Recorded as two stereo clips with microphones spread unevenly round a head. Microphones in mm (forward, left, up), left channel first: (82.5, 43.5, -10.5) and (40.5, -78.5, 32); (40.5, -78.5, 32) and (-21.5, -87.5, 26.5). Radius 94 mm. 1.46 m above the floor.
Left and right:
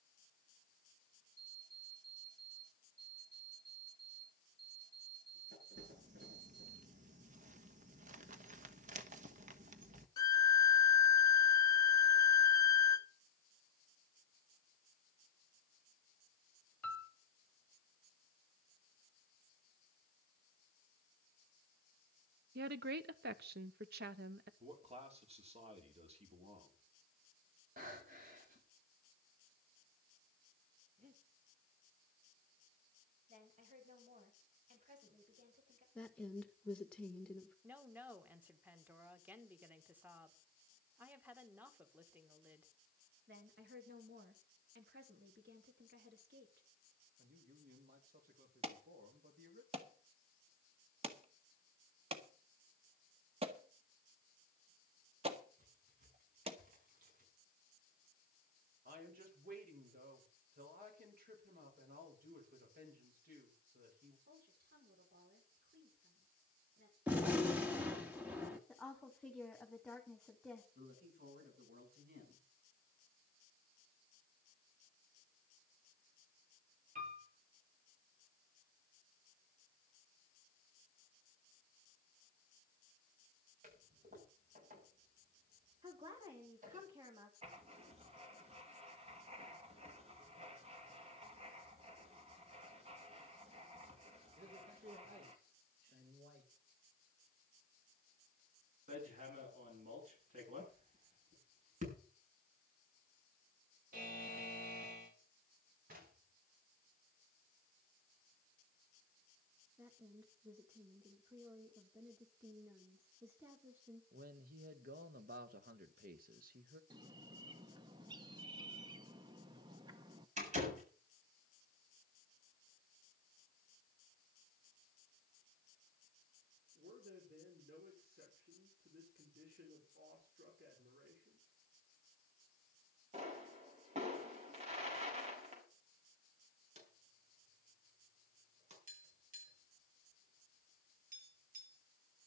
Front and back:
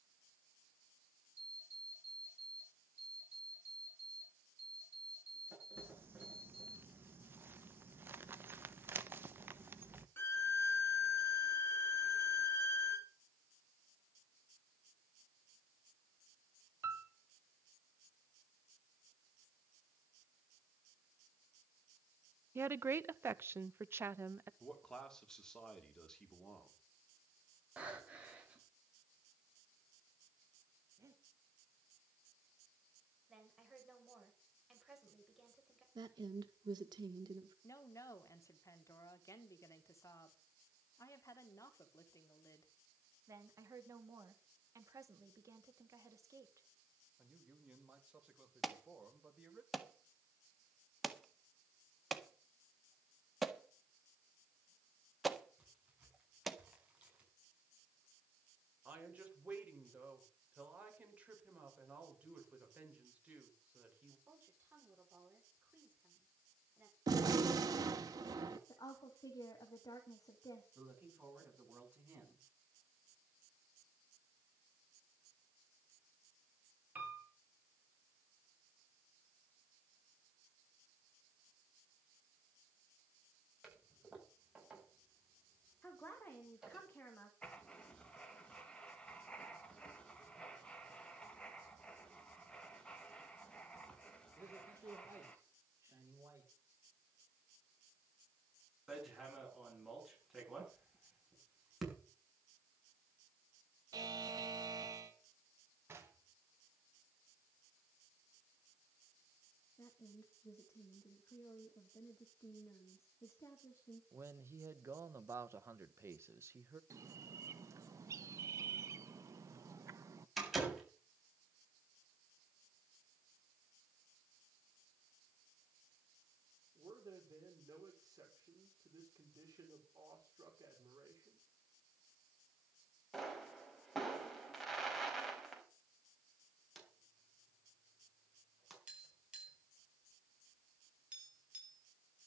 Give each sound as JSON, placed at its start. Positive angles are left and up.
{"t": 1.4, "sound": "an alarm clock", "azimuth_deg": -105, "distance_m": 8.0}
{"t": 5.8, "sound": "crumpling", "azimuth_deg": -115, "distance_m": 1.1}
{"t": 10.2, "sound": "a violin", "azimuth_deg": 0, "distance_m": 1.2}
{"t": 16.8, "sound": "a piano", "azimuth_deg": 170, "distance_m": 1.4}
{"t": 22.6, "sound": "a woman speaking", "azimuth_deg": -120, "distance_m": 0.8}
{"t": 24.6, "sound": "a man speaking", "azimuth_deg": -70, "distance_m": 3.5}
{"t": 27.8, "sound": "breathing", "azimuth_deg": -100, "distance_m": 5.0}
{"t": 31.0, "sound": "breathing", "azimuth_deg": -135, "distance_m": 2.5}
{"t": 33.3, "sound": "a woman speaking", "azimuth_deg": -85, "distance_m": 6.0}
{"t": 36.0, "sound": "a woman speaking", "azimuth_deg": 160, "distance_m": 1.2}
{"t": 37.6, "sound": "a woman speaking", "azimuth_deg": -30, "distance_m": 1.9}
{"t": 43.3, "sound": "a woman speaking", "azimuth_deg": -135, "distance_m": 2.5}
{"t": 47.2, "sound": "a man speaking", "azimuth_deg": -100, "distance_m": 3.5}
{"t": 48.6, "sound": "an alarm", "azimuth_deg": -80, "distance_m": 1.7}
{"t": 55.6, "sound": "a crack", "azimuth_deg": -100, "distance_m": 7.0}
{"t": 58.9, "sound": "a woman speaking", "azimuth_deg": -105, "distance_m": 6.0}
{"t": 64.3, "sound": "a woman speaking", "azimuth_deg": -115, "distance_m": 6.0}
{"t": 67.1, "sound": "a gunshot", "azimuth_deg": -175, "distance_m": 1.2}
{"t": 68.7, "sound": "a woman speaking", "azimuth_deg": -15, "distance_m": 3.0}
{"t": 70.8, "sound": "a woman speaking", "azimuth_deg": -110, "distance_m": 9.5}
{"t": 77.0, "sound": "a piano", "azimuth_deg": -110, "distance_m": 5.0}
{"t": 83.6, "sound": "a toilet flushing", "azimuth_deg": -90, "distance_m": 8.0}
{"t": 85.8, "sound": "a woman speaking", "azimuth_deg": -60, "distance_m": 3.0}
{"t": 87.4, "sound": "writing", "azimuth_deg": -65, "distance_m": 2.5}
{"t": 94.4, "sound": "a man speaking", "azimuth_deg": -135, "distance_m": 3.5}
{"t": 98.9, "sound": "hammering", "azimuth_deg": -85, "distance_m": 7.5}
{"t": 103.9, "sound": "a buzzer", "azimuth_deg": -155, "distance_m": 2.0}
{"t": 105.9, "sound": "knocking", "azimuth_deg": -125, "distance_m": 3.5}
{"t": 109.8, "sound": "a woman speaking", "azimuth_deg": -40, "distance_m": 2.5}
{"t": 114.1, "sound": "a man speaking", "azimuth_deg": -125, "distance_m": 1.2}
{"t": 116.9, "sound": "a bird", "azimuth_deg": -145, "distance_m": 0.6}
{"t": 120.4, "sound": "a door slam", "azimuth_deg": -85, "distance_m": 7.0}
{"t": 126.8, "sound": "a man speaking", "azimuth_deg": -140, "distance_m": 4.0}
{"t": 133.1, "sound": "a pop", "azimuth_deg": -80, "distance_m": 4.5}
{"t": 136.8, "sound": "a drawer", "azimuth_deg": -85, "distance_m": 5.5}
{"t": 138.9, "sound": "tapping", "azimuth_deg": -100, "distance_m": 7.0}